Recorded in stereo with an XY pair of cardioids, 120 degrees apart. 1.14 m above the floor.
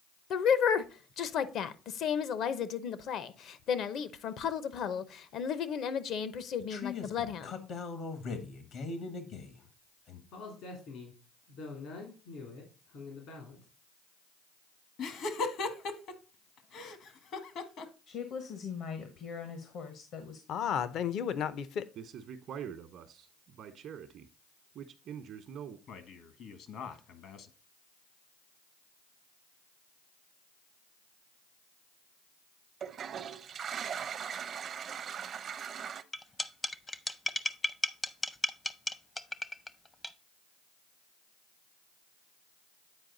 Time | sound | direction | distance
0.3 | a woman speaking | 60° left | 0.8 m
6.6 | a man speaking | 65° left | 1.4 m
10.3 | a man speaking | 70° left | 2.5 m
15.0 | laughter | 65° left | 1.6 m
18.1 | a woman speaking | 65° left | 1.2 m
20.5 | a man speaking | 60° left | 0.6 m
21.9 | a man speaking | 70° right | 0.9 m
25.9 | a man speaking | 60° left | 1.4 m
32.8 | a toilet flushing | 50° right | 0.5 m
36.1 | cutlery clinking | 15° left | 0.6 m